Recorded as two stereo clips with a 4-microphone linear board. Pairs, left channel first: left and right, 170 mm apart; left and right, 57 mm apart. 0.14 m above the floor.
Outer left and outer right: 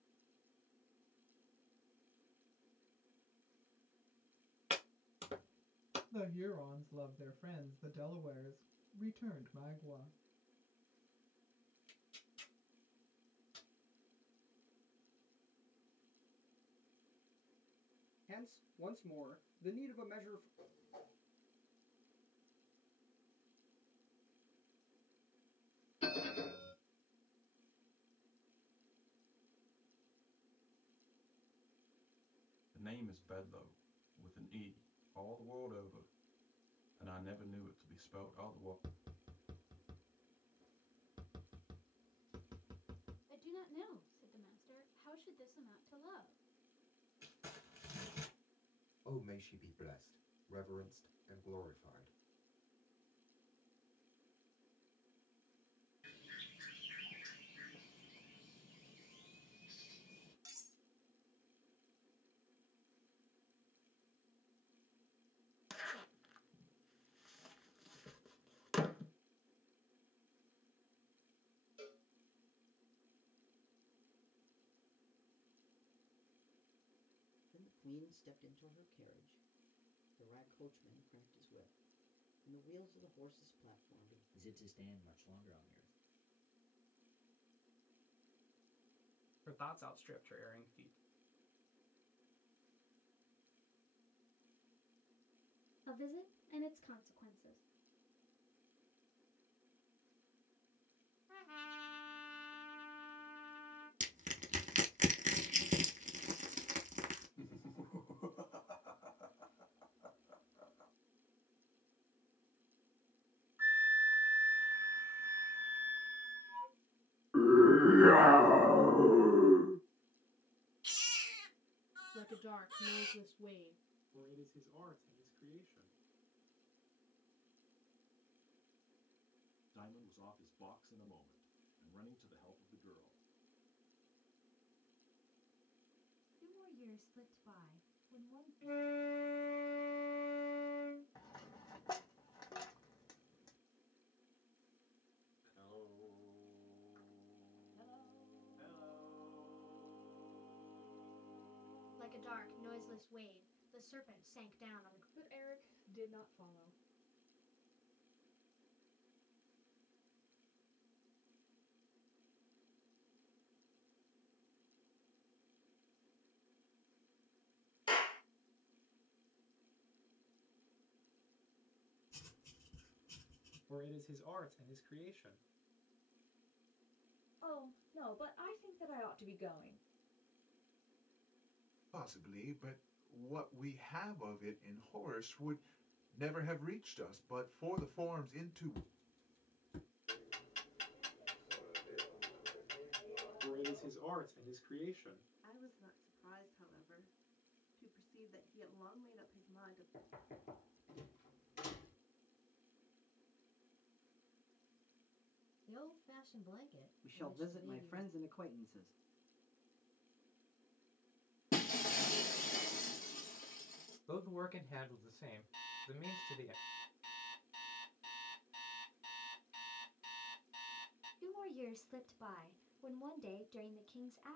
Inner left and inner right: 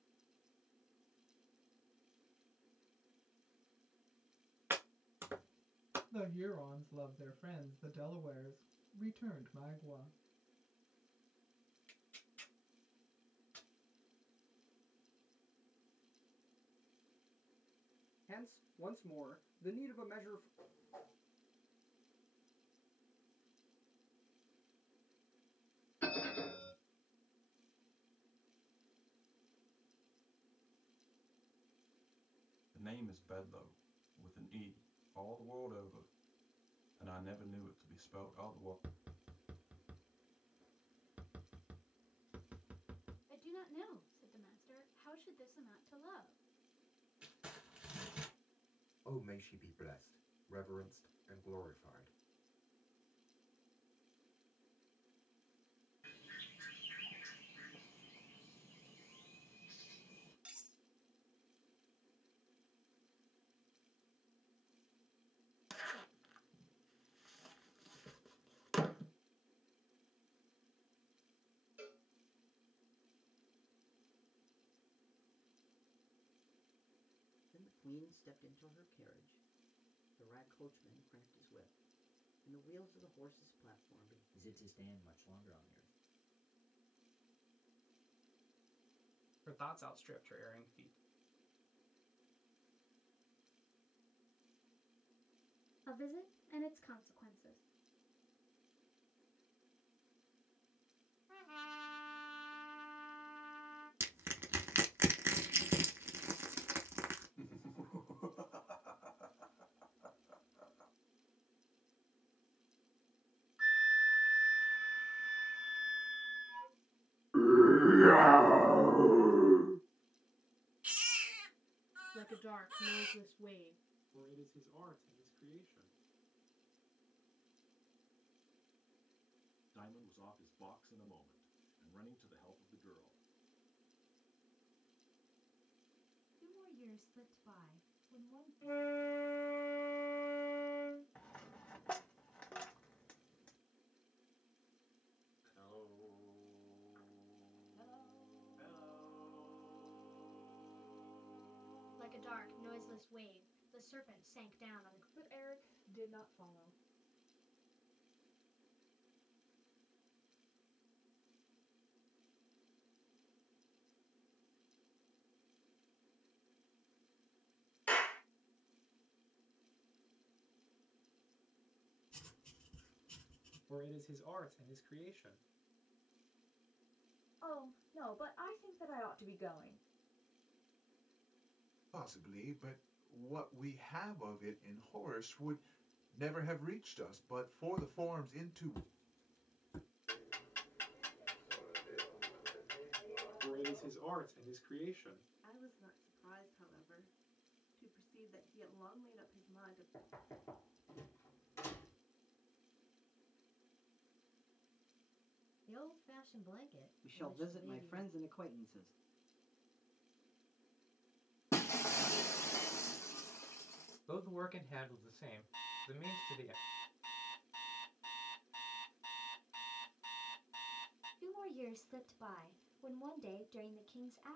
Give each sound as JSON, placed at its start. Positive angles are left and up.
{"t": 4.7, "sound": "chopping", "side_deg": -40, "distance_m": 0.8}
{"t": 6.1, "sound": "a woman speaking", "side_deg": -20, "distance_m": 1.5}
{"t": 11.9, "sound": "tearing paper", "side_deg": 30, "distance_m": 1.6}
{"t": 18.3, "sound": "a man speaking", "side_deg": 55, "distance_m": 2.5}
{"t": 20.6, "sound": "a whoosh", "side_deg": 70, "distance_m": 2.5}
{"t": 26.0, "sound": "a bell", "side_deg": 40, "distance_m": 1.6}
{"t": 32.7, "sound": "a man speaking", "side_deg": -5, "distance_m": 1.8}
{"t": 38.8, "sound": "tapping", "side_deg": -25, "distance_m": 0.5}
{"t": 43.3, "sound": "a woman speaking", "side_deg": 30, "distance_m": 1.2}
{"t": 47.2, "sound": "crumpling", "side_deg": -20, "distance_m": 1.5}
{"t": 49.0, "sound": "a man speaking", "side_deg": 50, "distance_m": 2.5}
{"t": 56.0, "sound": "a bird", "side_deg": 55, "distance_m": 1.8}
{"t": 60.5, "sound": "cutlery clinking", "side_deg": -20, "distance_m": 0.6}
{"t": 65.7, "sound": "a zipper", "side_deg": 0, "distance_m": 0.5}
{"t": 71.8, "sound": "a cowbell", "side_deg": -30, "distance_m": 1.0}
{"t": 77.5, "sound": "a man speaking", "side_deg": 55, "distance_m": 3.0}
{"t": 84.3, "sound": "a man speaking", "side_deg": 55, "distance_m": 3.0}
{"t": 89.5, "sound": "a man speaking", "side_deg": 10, "distance_m": 1.1}
{"t": 95.9, "sound": "a woman speaking", "side_deg": 50, "distance_m": 2.5}
{"t": 101.3, "sound": "a trumpet", "side_deg": -10, "distance_m": 1.4}
{"t": 104.0, "sound": "crushing", "side_deg": -45, "distance_m": 0.6}
{"t": 107.4, "sound": "laughter", "side_deg": 30, "distance_m": 1.8}
{"t": 113.6, "sound": "a flute", "side_deg": -15, "distance_m": 0.5}
{"t": 117.3, "sound": "a scream", "side_deg": -10, "distance_m": 1.1}
{"t": 120.8, "sound": "a baby crying", "side_deg": -25, "distance_m": 0.8}
{"t": 122.1, "sound": "a woman speaking", "side_deg": 35, "distance_m": 1.8}
{"t": 124.1, "sound": "a man speaking", "side_deg": -20, "distance_m": 1.7}
{"t": 129.7, "sound": "a man speaking", "side_deg": 30, "distance_m": 1.9}
{"t": 136.4, "sound": "a woman speaking", "side_deg": -15, "distance_m": 1.5}
{"t": 138.6, "sound": "a flute", "side_deg": 85, "distance_m": 2.5}
{"t": 141.2, "sound": "a dropped coin", "side_deg": 25, "distance_m": 0.6}
{"t": 145.4, "sound": "singing", "side_deg": 30, "distance_m": 1.5}
{"t": 152.0, "sound": "a woman speaking", "side_deg": 5, "distance_m": 1.7}
{"t": 155.2, "sound": "a woman speaking", "side_deg": 50, "distance_m": 1.9}
{"t": 167.9, "sound": "a clap", "side_deg": 30, "distance_m": 1.3}
{"t": 172.1, "sound": "writing", "side_deg": 15, "distance_m": 1.9}
{"t": 173.7, "sound": "a man speaking", "side_deg": 5, "distance_m": 1.1}
{"t": 177.4, "sound": "a woman speaking", "side_deg": 65, "distance_m": 2.5}
{"t": 181.9, "sound": "a man speaking", "side_deg": -5, "distance_m": 1.4}
{"t": 187.8, "sound": "footsteps", "side_deg": 25, "distance_m": 0.6}
{"t": 190.1, "sound": "ticking", "side_deg": 45, "distance_m": 1.5}
{"t": 193.4, "sound": "a man speaking", "side_deg": 25, "distance_m": 1.6}
{"t": 195.4, "sound": "a woman speaking", "side_deg": 20, "distance_m": 1.6}
{"t": 199.9, "sound": "knocking", "side_deg": 55, "distance_m": 1.9}
{"t": 205.7, "sound": "a woman speaking", "side_deg": 25, "distance_m": 1.3}
{"t": 207.0, "sound": "a man speaking", "side_deg": 15, "distance_m": 1.0}
{"t": 211.5, "sound": "breaking glass", "side_deg": 55, "distance_m": 0.6}
{"t": 214.1, "sound": "a man speaking", "side_deg": 20, "distance_m": 1.2}
{"t": 215.5, "sound": "an alarm clock", "side_deg": 70, "distance_m": 2.0}
{"t": 221.2, "sound": "a woman speaking", "side_deg": 0, "distance_m": 1.1}